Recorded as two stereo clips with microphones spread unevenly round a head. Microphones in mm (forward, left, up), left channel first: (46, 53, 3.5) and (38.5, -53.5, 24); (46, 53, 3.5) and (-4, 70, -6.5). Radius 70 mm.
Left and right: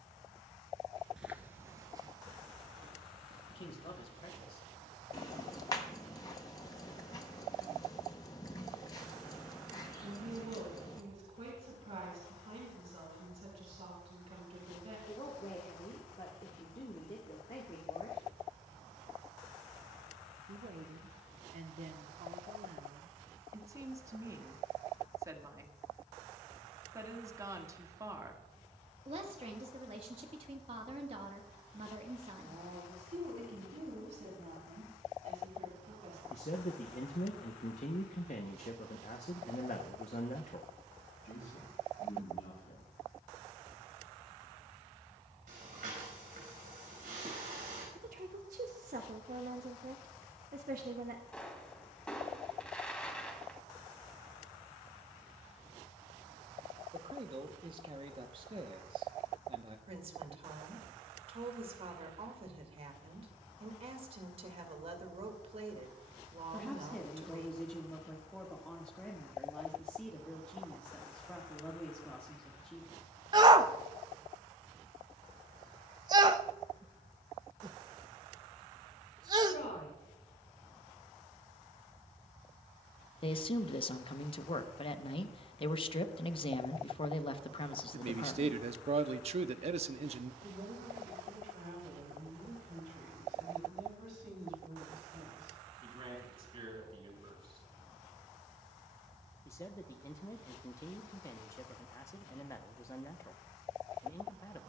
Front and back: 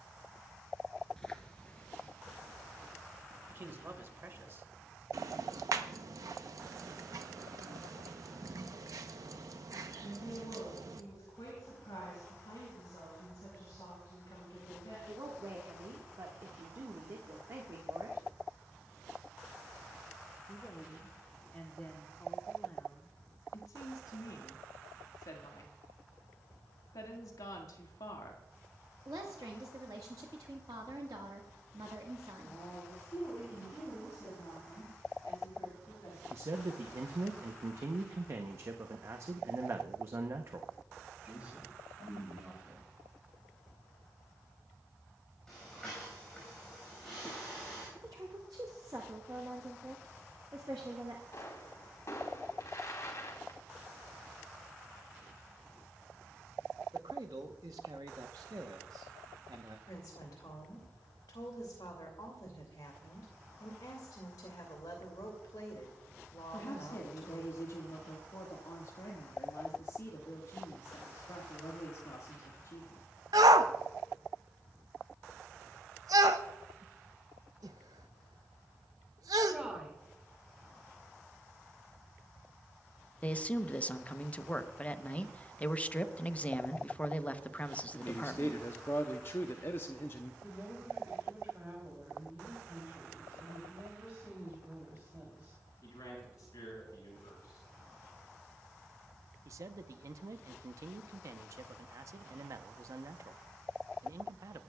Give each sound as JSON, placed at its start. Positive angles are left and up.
{"t": 1.2, "sound": "footsteps", "azimuth_deg": -50, "distance_m": 1.3}
{"t": 3.5, "sound": "a man speaking", "azimuth_deg": 130, "distance_m": 1.7}
{"t": 5.1, "sound": "ticking", "azimuth_deg": 150, "distance_m": 0.8}
{"t": 10.0, "sound": "a woman speaking", "azimuth_deg": -70, "distance_m": 5.5}
{"t": 15.1, "sound": "a woman speaking", "azimuth_deg": 140, "distance_m": 1.6}
{"t": 20.5, "sound": "a woman speaking", "azimuth_deg": -95, "distance_m": 0.8}
{"t": 23.5, "sound": "a woman speaking", "azimuth_deg": -35, "distance_m": 1.8}
{"t": 29.1, "sound": "a woman speaking", "azimuth_deg": -145, "distance_m": 1.6}
{"t": 32.4, "sound": "a woman speaking", "azimuth_deg": -75, "distance_m": 7.0}
{"t": 36.3, "sound": "a man speaking", "azimuth_deg": 125, "distance_m": 0.8}
{"t": 41.2, "sound": "a man speaking", "azimuth_deg": 95, "distance_m": 7.5}
{"t": 45.5, "sound": "breathing", "azimuth_deg": -105, "distance_m": 5.0}
{"t": 48.0, "sound": "a woman speaking", "azimuth_deg": -135, "distance_m": 0.8}
{"t": 51.3, "sound": "a pop", "azimuth_deg": 5, "distance_m": 3.0}
{"t": 56.9, "sound": "a man speaking", "azimuth_deg": -155, "distance_m": 0.9}
{"t": 59.9, "sound": "a woman speaking", "azimuth_deg": -60, "distance_m": 2.0}
{"t": 66.5, "sound": "a woman speaking", "azimuth_deg": 5, "distance_m": 1.7}
{"t": 73.3, "sound": "a shout", "azimuth_deg": -155, "distance_m": 0.5}
{"t": 79.5, "sound": "a woman speaking", "azimuth_deg": 85, "distance_m": 2.5}
{"t": 83.2, "sound": "a man speaking", "azimuth_deg": 45, "distance_m": 0.9}
{"t": 87.9, "sound": "a man speaking", "azimuth_deg": -80, "distance_m": 0.6}
{"t": 90.4, "sound": "a woman speaking", "azimuth_deg": -130, "distance_m": 3.0}
{"t": 95.8, "sound": "a man speaking", "azimuth_deg": -55, "distance_m": 5.5}
{"t": 99.5, "sound": "a man speaking", "azimuth_deg": 150, "distance_m": 0.7}